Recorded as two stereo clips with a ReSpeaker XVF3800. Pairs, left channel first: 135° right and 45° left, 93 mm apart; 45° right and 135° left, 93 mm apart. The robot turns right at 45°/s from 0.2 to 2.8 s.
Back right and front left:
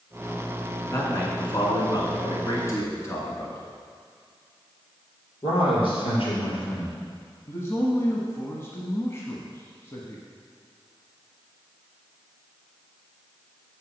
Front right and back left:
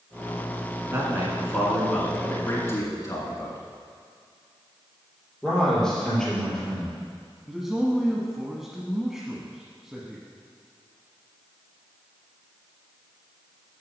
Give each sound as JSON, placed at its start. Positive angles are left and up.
{"t": 0.9, "sound": "a man speaking", "azimuth_deg": -170, "distance_m": 1.6}
{"t": 5.4, "sound": "a man speaking", "azimuth_deg": -130, "distance_m": 3.5}
{"t": 7.5, "sound": "a man speaking", "azimuth_deg": -145, "distance_m": 1.1}